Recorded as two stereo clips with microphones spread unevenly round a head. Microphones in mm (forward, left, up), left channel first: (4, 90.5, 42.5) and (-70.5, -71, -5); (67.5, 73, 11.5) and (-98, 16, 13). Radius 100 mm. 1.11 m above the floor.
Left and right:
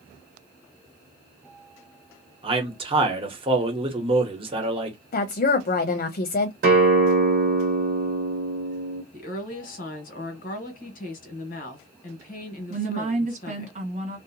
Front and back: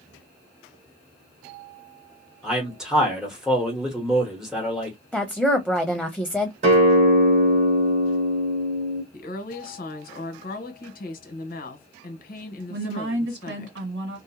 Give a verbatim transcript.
I'm tired of following little motives that are like, "That's Europe right enough," he said. The earliest signs are a garlicky taste in the mouth and pain in the when the mind is bent on one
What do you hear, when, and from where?
2.4 s a man speaking: 75° right, 1.0 m
5.1 s a woman speaking: 110° left, 0.6 m
6.6 s a guitar: 135° right, 1.0 m
9.1 s a woman speaking: 20° left, 1.0 m
12.7 s a woman speaking: 150° right, 1.8 m